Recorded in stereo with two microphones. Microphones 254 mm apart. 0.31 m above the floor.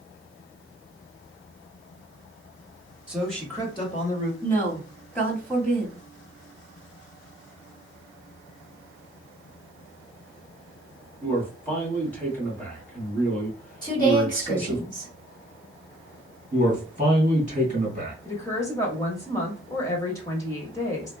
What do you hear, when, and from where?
3.1 s a man speaking: 5° right (ahead or behind), 1.3 m; by 4.3 s 35° left (ahead or behind), 1.3 m
4.4 s a woman speaking: 5° left (ahead or behind), 1.6 m
11.2 s a man speaking: 5° left (ahead or behind), 1.7 m
13.8 s a woman speaking: 15° left (ahead or behind), 2.0 m
16.5 s a man speaking: 30° right (ahead or behind), 2 m
18.2 s a woman speaking: 10° left (ahead or behind), 1.1 m